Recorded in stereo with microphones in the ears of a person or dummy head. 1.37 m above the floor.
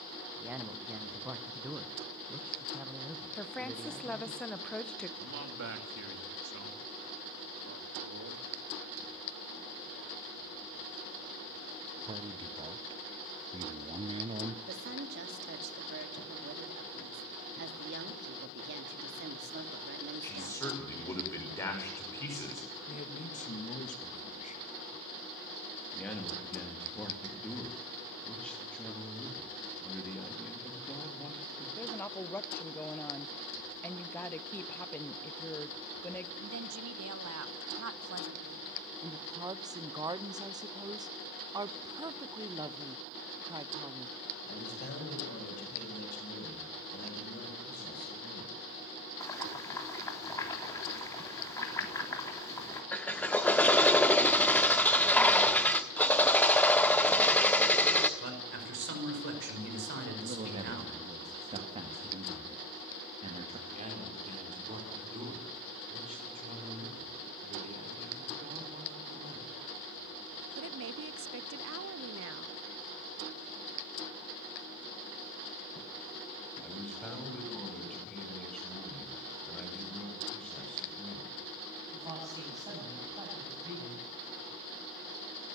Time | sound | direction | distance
0.4 | a man speaking | 5° right (ahead or behind) | 0.9 m
3.4 | a woman speaking | 10° left (ahead or behind) | 0.9 m
5.2 | a man speaking | 65° right (ahead or behind) | 2.5 m
12.0 | a man speaking | 25° right (ahead or behind) | 0.8 m
14.7 | a woman speaking | 60° right (ahead or behind) | 2 m
20.2 | a man speaking | 15° left (ahead or behind) | 6 m
22.9 | a man speaking | 40° left (ahead or behind) | 2.0 m
25.9 | a man speaking | 5° left (ahead or behind) | 2.5 m
31.8 | a woman speaking | 5° left (ahead or behind) | 0.6 m
36.4 | a woman speaking | 85° right | 1.6 m
39.0 | a woman speaking | 15° right (ahead or behind) | 0.8 m
44.4 | a man speaking | 50° left (ahead or behind) | 6 m
49.2 | boiling | 15° left (ahead or behind) | 3.5 m
52.9 | a drill | 5° left (ahead or behind) | 1.0 m
58.2 | a man speaking | 55° right (ahead or behind) | 6 m
60.2 | a man speaking | 30° right (ahead or behind) | 1.9 m
63.7 | a man speaking | 35° right (ahead or behind) | 5.5 m
70.5 | a woman speaking | 60° right (ahead or behind) | 0.6 m
76.6 | a man speaking | 5° left (ahead or behind) | 6.5 m
81.9 | a man speaking | 20° right (ahead or behind) | 8.5 m